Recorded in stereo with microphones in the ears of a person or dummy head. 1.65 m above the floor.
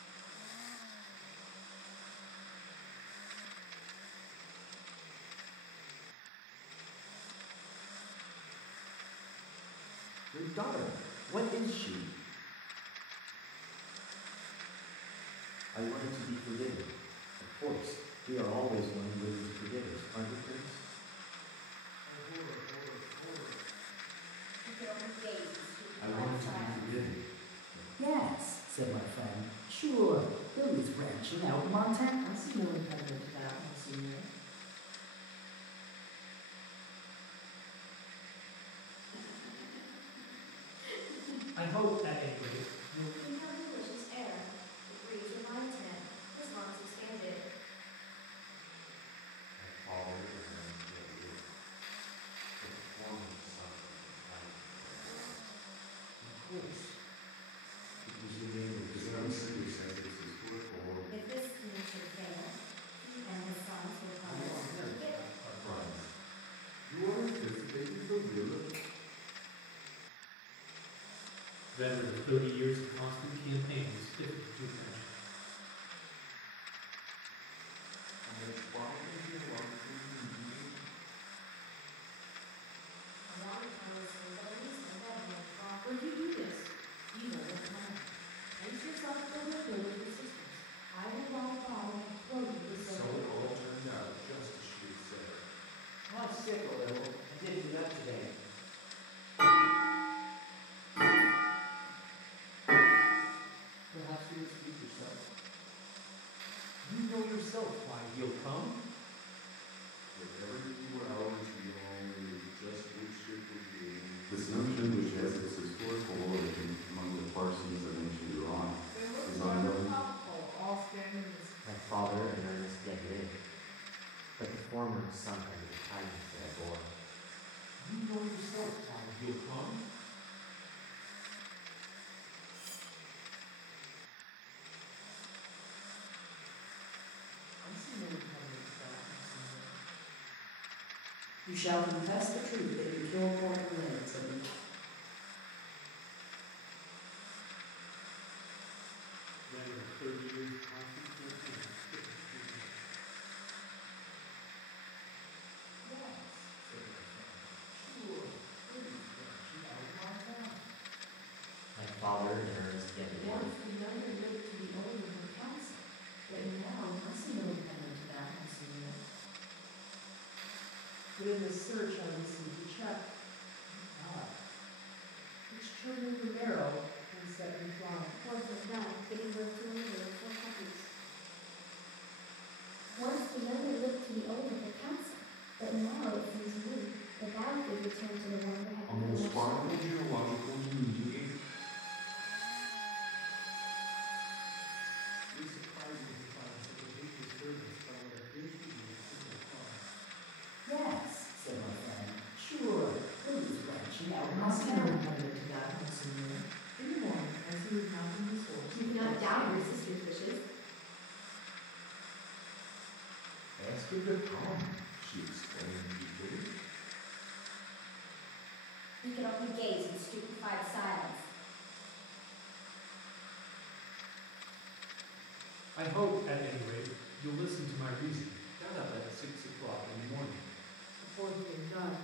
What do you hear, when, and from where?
10.3 s a man speaking: 10° left (ahead or behind), 0.5 m
15.7 s a man speaking: centre (ahead or behind), 0.9 m
22.1 s a man speaking: 65° left (ahead or behind), 1.1 m
24.6 s a woman speaking: 10° right (ahead or behind), 1.2 m
26.0 s a man speaking: 40° left (ahead or behind), 1.1 m
28.0 s a man speaking: 60° right (ahead or behind), 0.5 m
32.2 s a woman speaking: 25° left (ahead or behind), 1.2 m
39.1 s laughter: 80° left, 1.1 m
41.6 s a man speaking: 85° left, 0.9 m
43.2 s a woman speaking: 65° left (ahead or behind), 1.0 m
49.6 s a man speaking: 35° left (ahead or behind), 1.3 m
56.2 s a man speaking: 40° left (ahead or behind), 0.8 m
58.9 s a man speaking: 75° left (ahead or behind), 1.0 m
61.1 s a woman speaking: 10° left (ahead or behind), 1.1 m
64.2 s a man speaking: 65° right (ahead or behind), 0.6 m
65.6 s a man speaking: 50° left (ahead or behind), 1.7 m
68.7 s a finger snap: 55° left (ahead or behind), 1.5 m
71.7 s a man speaking: 65° left (ahead or behind), 1.1 m
78.3 s a man speaking: 55° left (ahead or behind), 0.9 m
83.3 s a woman speaking: 20° left (ahead or behind), 1.6 m
85.8 s a woman speaking: 30° right (ahead or behind), 1.0 m
92.7 s a man speaking: 75° left (ahead or behind), 0.8 m
96.1 s a man speaking: 40° left (ahead or behind), 0.7 m
99.4 s a clunk: 10° left (ahead or behind), 1.4 m
103.9 s a man speaking: 15° left (ahead or behind), 1.5 m
106.8 s a man speaking: 10° right (ahead or behind), 0.6 m
110.2 s a man speaking: 65° left (ahead or behind), 1.2 m
114.3 s a man speaking: 20° left (ahead or behind), 0.7 m
118.9 s a woman speaking: 55° left (ahead or behind), 1.7 m
121.6 s a man speaking: 15° right (ahead or behind), 0.7 m
127.8 s a man speaking: centre (ahead or behind), 1.6 m
132.5 s cutlery clinking: 10° right (ahead or behind), 1.0 m
137.6 s a woman speaking: 10° left (ahead or behind), 0.6 m
141.5 s a woman speaking: 50° left (ahead or behind), 1.0 m
144.4 s a snare drum: 60° left (ahead or behind), 0.8 m
149.5 s a man speaking: 25° left (ahead or behind), 0.5 m
155.8 s a man speaking: 60° left (ahead or behind), 1.8 m
161.8 s a man speaking: 30° left (ahead or behind), 1.0 m
163.2 s a woman speaking: 15° left (ahead or behind), 1.7 m
167.0 s a woman speaking: 40° right (ahead or behind), 1.3 m
171.2 s a woman speaking: 60° left (ahead or behind), 1.2 m
178.1 s a woman speaking: 5° right (ahead or behind), 0.5 m
183.0 s a woman speaking: 15° right (ahead or behind), 0.9 m
188.9 s a man speaking: 50° left (ahead or behind), 2.0 m
191.3 s a violin: 45° left (ahead or behind), 1.3 m
195.3 s a man speaking: 20° left (ahead or behind), 0.9 m
200.7 s a man speaking: 55° left (ahead or behind), 1.7 m
204.4 s a woman speaking: 40° left (ahead or behind), 0.9 m
206.8 s a woman speaking: 10° left (ahead or behind), 0.7 m
208.7 s a woman speaking: 20° left (ahead or behind), 1.8 m
213.6 s a man speaking: 70° left (ahead or behind), 0.9 m
219.0 s a woman speaking: 15° left (ahead or behind), 1.3 m
225.8 s a man speaking: 60° right (ahead or behind), 0.6 m
228.6 s a man speaking: 35° right (ahead or behind), 0.8 m
231.0 s a woman speaking: 60° right (ahead or behind), 0.6 m